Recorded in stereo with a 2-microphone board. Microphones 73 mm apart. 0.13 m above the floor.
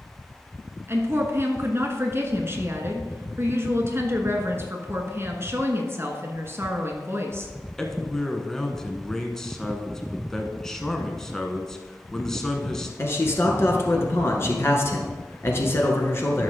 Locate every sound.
0.9 s a woman speaking: 35° right (ahead or behind), 1.3 m
7.8 s a man speaking: 5° left (ahead or behind), 1.0 m
13.0 s a man speaking: 35° left (ahead or behind), 1.7 m